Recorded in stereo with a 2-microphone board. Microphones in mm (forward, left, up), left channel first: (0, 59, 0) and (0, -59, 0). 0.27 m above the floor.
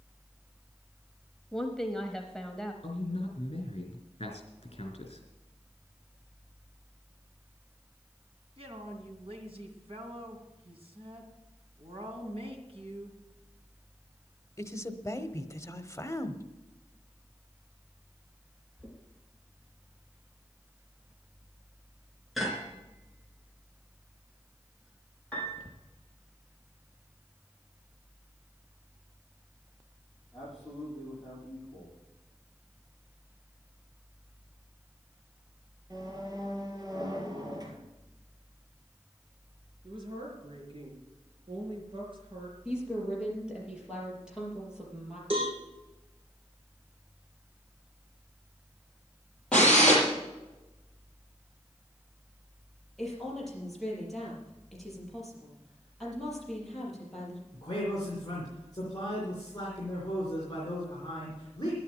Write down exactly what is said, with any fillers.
One thing I have found out... Are you not married? Asked the Countess. Get on, you lazy fellow, he said, or I'll make you. It is a baby that I found. Absolutely without equal. It was heartbreaking. Only Buck's heart. These beribboned and beflowered tumbrils of mockery. If Oniton is really damp, it is impossible, and must be inhabited by little... Quavos in front, supplied with slack in their hoses by those behind, leap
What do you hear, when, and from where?
1.5 s a woman speaking: 5° left (ahead or behind), 1.0 m
2.8 s a man speaking: 55° left (ahead or behind), 3.5 m
8.6 s a woman speaking: 55° right (ahead or behind), 2.5 m
14.6 s a man speaking: 25° left (ahead or behind), 1.0 m
18.8 s knocking: centre (ahead or behind), 4 m
25.3 s a piano: 10° left (ahead or behind), 5.5 m
30.3 s a man speaking: centre (ahead or behind), 9 m
35.9 s a squeak: 35° right (ahead or behind), 2 m
39.8 s a woman speaking: 45° right (ahead or behind), 5 m
42.6 s a woman speaking: 10° right (ahead or behind), 5.5 m
45.3 s a cowbell: 50° right (ahead or behind), 4.5 m
49.5 s a drill: 10° left (ahead or behind), 7.5 m
53.0 s a woman speaking: centre (ahead or behind), 5.5 m
57.5 s a man speaking: 35° left (ahead or behind), 3.5 m